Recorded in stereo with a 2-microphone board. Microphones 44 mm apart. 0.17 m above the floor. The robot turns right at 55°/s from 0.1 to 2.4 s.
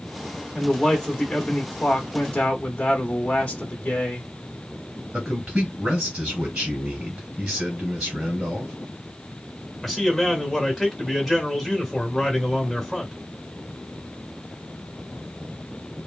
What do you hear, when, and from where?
0.5 s a man speaking: centre (ahead or behind), 1.1 m; by 4.3 s 20° left (ahead or behind), 1.1 m
5.1 s a man speaking: 35° right (ahead or behind), 2 m
9.8 s a man speaking: centre (ahead or behind), 1.5 m